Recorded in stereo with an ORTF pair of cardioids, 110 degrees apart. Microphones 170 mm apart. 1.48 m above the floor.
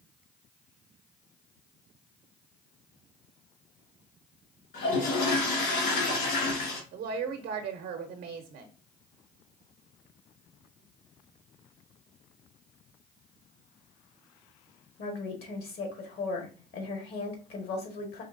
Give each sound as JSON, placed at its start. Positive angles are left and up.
{"t": 4.7, "sound": "a toilet flushing", "azimuth_deg": 60, "distance_m": 1.9}
{"t": 6.9, "sound": "a woman speaking", "azimuth_deg": -65, "distance_m": 0.7}
{"t": 15.0, "sound": "a woman speaking", "azimuth_deg": 70, "distance_m": 1.6}